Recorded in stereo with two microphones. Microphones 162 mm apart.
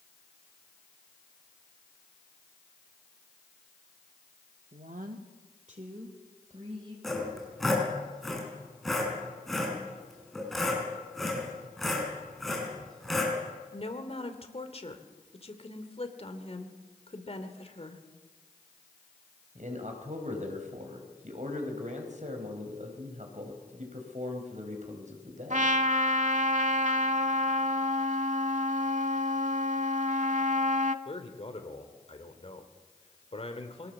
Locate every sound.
4.7 s a woman speaking: 55° right (ahead or behind), 1.0 m; by 6.9 s 40° right (ahead or behind), 4 m
7.0 s sawing: centre (ahead or behind), 5 m
13.7 s a woman speaking: 40° left (ahead or behind), 2 m
19.6 s a man speaking: 50° right (ahead or behind), 4.5 m
25.5 s a trumpet: 55° right (ahead or behind), 0.7 m
31.1 s a man speaking: 40° left (ahead or behind), 2.5 m